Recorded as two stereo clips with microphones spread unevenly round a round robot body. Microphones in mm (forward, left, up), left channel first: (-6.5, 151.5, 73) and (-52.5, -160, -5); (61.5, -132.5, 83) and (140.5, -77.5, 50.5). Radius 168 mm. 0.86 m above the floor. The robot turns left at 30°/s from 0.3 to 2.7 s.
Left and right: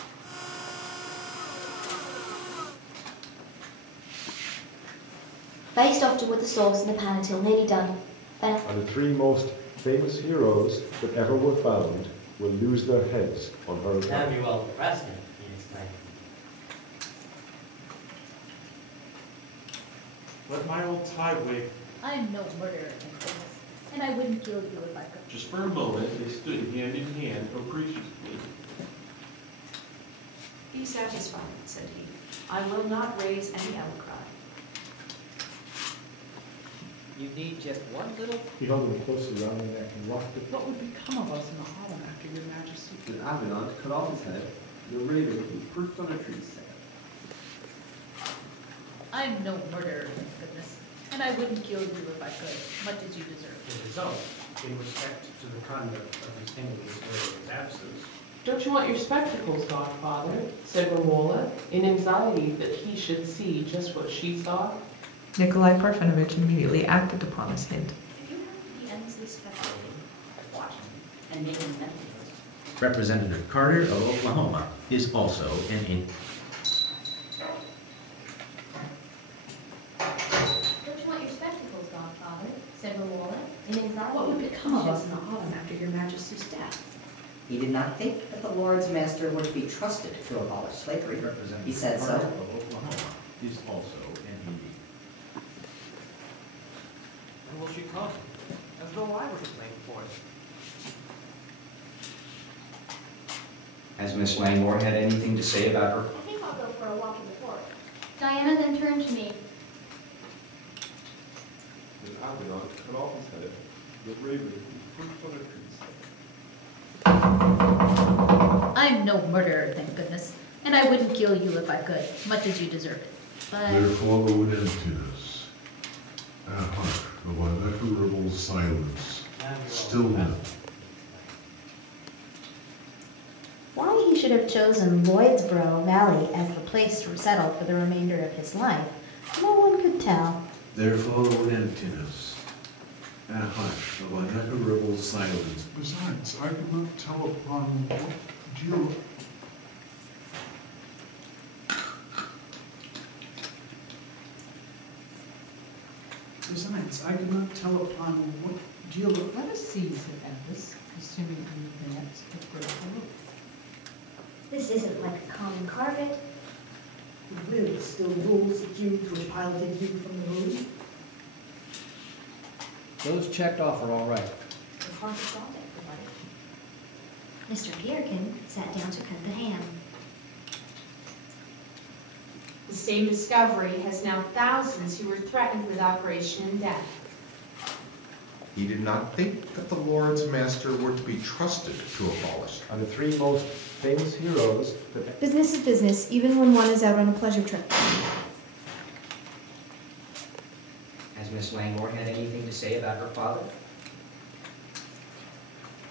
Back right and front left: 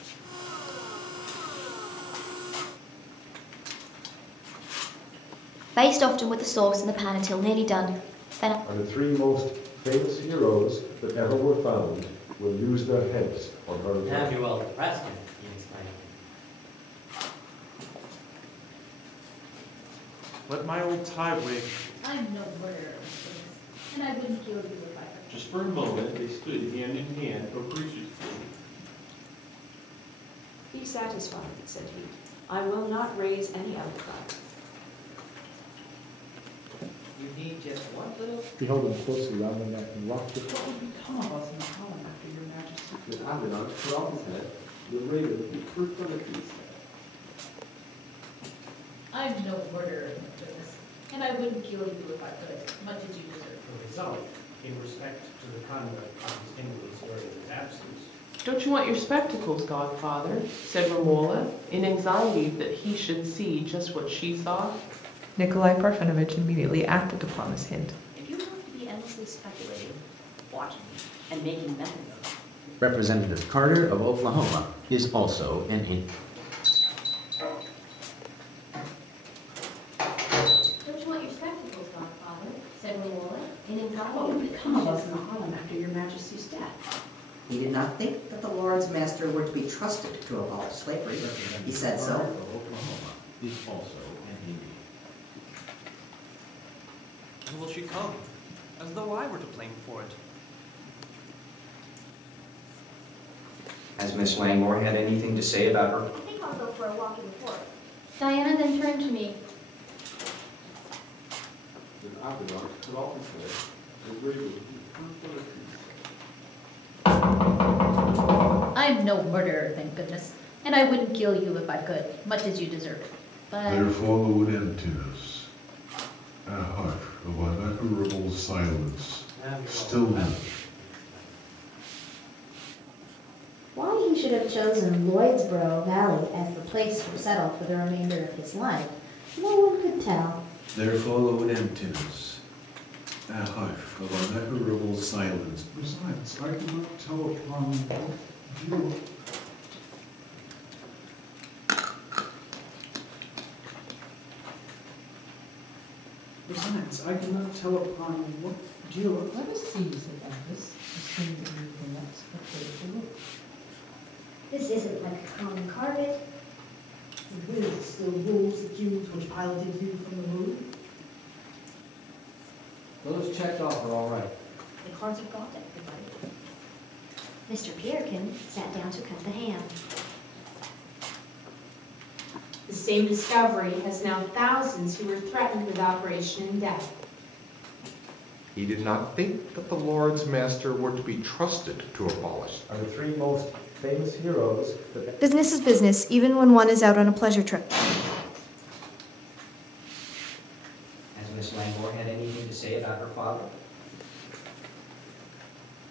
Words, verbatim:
Baste often with the sauce in the pan until nearly done. Then and the three most famous heroes that ever were found will lose their heads on her account. Have you all the press him, he explained. Let my old tie wig. I'm no murderer, and I wouldn't kill you if I could. Just for a moment, they stood hand in hand over each other. Be satisfied, said he. I will not raise any outcry. You need just one little... He held him closely round the neck and rocked it. What would become of us in the Holland after your majesty? With Abaddon to cut off his head, the raven would be perched on a tree's head. I am no murderer, goodness, and I wouldn't kill you if I could, much as you deserve. The result, in respect to the conduct of his enemy's absence. Don't you want your spectacles, godfather? Said Romola, in anxiety that he should see just what she saw. Nikolai Parfenovich immediately acted upon his hint. If you have to be endlessly speculating, watching, and making a method of it. Representative Carter of Oklahoma is also an ink. Don't you want your spectacles, godfather? Said Romola, in anxiety. What would become of us in the Holland after your majesty's death? He did not think that the Lords Master were to be trusted to abolish slavery. He said so. Of Oklahoma is also an Indian. When will she come? As though I were to claim for it. Has Miss Langmore had anything to say about her? I think I'll go for a walk in the forest. Diana then turned to me. With Abaddon cut off his head, the raven perched on a tree's head. I'm no murderer, thank goodness, and I wouldn't kill you if I could, much as you deserve. But there followed emptiness, a heart of unutterable silence, stillness. Why he should have chosen Lloydsboro Valley as the place to settle for the remainder of his life, no one could tell. There followed emptiness, a heart of unutterable silence. Besides, I could not tell upon what you... Besides, I cannot tell upon what deal of... Let us see, said Alice, as soon as you advance a little. This isn't like a common carpet. You really still rules the cubes which piloted you from the moon? Those checked off are all right. The carpet thought everybody. Mister Pierrekin sat down to cut the ham. The same discovery has now thousands who were threatened with operation and death. He did not think that the Lords Master were to be trusted to abolish. Are the three most famous heroes that... Business is business, even when one is out on a pleasure trip. Has Miss Langmore had anything to say about her father?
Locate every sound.
5.8 s a woman speaking: 10° right, 0.9 m
8.7 s a man speaking: 170° left, 0.8 m
14.1 s a man speaking: 30° right, 1.7 m
20.5 s a man speaking: 15° left, 0.8 m
22.0 s a woman speaking: 175° right, 0.7 m
25.3 s a man speaking: 155° right, 1.5 m
30.7 s a woman speaking: 95° right, 1.6 m
37.2 s a man speaking: 165° right, 0.9 m
38.6 s a man speaking: 20° left, 0.6 m
40.5 s a woman speaking: 160° right, 1.0 m
43.1 s a man speaking: 160° left, 1.5 m
49.1 s a woman speaking: straight behind, 1.4 m
53.7 s a man speaking: 175° right, 1.4 m
58.5 s a woman speaking: 35° right, 1.5 m
65.4 s a woman speaking: 60° left, 0.6 m
68.2 s a woman speaking: 50° right, 1.9 m
72.8 s a man speaking: 25° left, 0.6 m
76.1 s a bell: 30° right, 1.9 m
80.8 s a woman speaking: 175° left, 2 m
84.1 s a woman speaking: 165° right, 1.5 m
87.5 s a man speaking: 5° right, 2.5 m
91.2 s a man speaking: 115° right, 1.0 m
97.5 s a man speaking: 10° right, 0.9 m
104.0 s a man speaking: 20° right, 2.0 m
106.1 s a woman speaking: 45° right, 2 m
108.2 s a woman speaking: 50° right, 2.5 m
112.0 s a man speaking: 155° right, 1.3 m
117.0 s knocking: 115° right, 1.4 m
118.8 s a woman speaking: 100° left, 0.6 m
123.7 s a man speaking: 50° right, 2.5 m
129.3 s a man speaking: 15° right, 2.5 m
133.8 s a woman speaking: 70° left, 0.5 m
140.7 s a man speaking: 45° right, 2 m
145.7 s a man speaking: 110° left, 1.0 m
147.9 s footsteps: 20° right, 0.9 m; by 149.0 s 15° right, 1.8 m
151.7 s chewing: 25° right, 0.6 m
156.5 s a man speaking: 125° right, 1.4 m
159.3 s a woman speaking: 45° left, 0.8 m
164.5 s a woman speaking: 155° right, 2.0 m
167.3 s a man speaking: 160° right, 2 m
173.0 s a man speaking: 150° left, 0.6 m
174.8 s a woman speaking: 25° right, 2.5 m
177.5 s a woman speaking: 95° left, 0.9 m
182.7 s a woman speaking: 25° right, 2.5 m
188.6 s a man speaking: 40° left, 0.8 m
192.7 s a man speaking: 60° left, 0.8 m
195.2 s a woman speaking: 40° right, 0.6 m
197.7 s an explosion: 175° right, 1.4 m
201.2 s a man speaking: 150° right, 1.4 m